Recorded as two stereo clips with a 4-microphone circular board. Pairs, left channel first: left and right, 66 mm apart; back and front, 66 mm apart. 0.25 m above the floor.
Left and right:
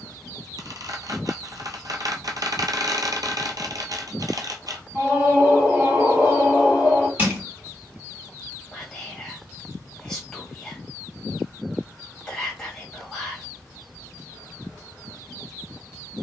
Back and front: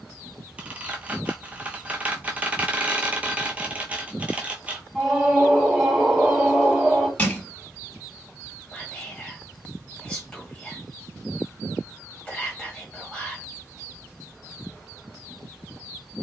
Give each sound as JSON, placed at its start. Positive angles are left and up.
{"t": 0.6, "sound": "a squeak", "azimuth_deg": -70, "distance_m": 0.6}
{"t": 5.0, "sound": "a scream", "azimuth_deg": -70, "distance_m": 1.2}
{"t": 7.2, "sound": "crushing", "azimuth_deg": -130, "distance_m": 1.9}
{"t": 8.7, "sound": "whispering", "azimuth_deg": 155, "distance_m": 1.4}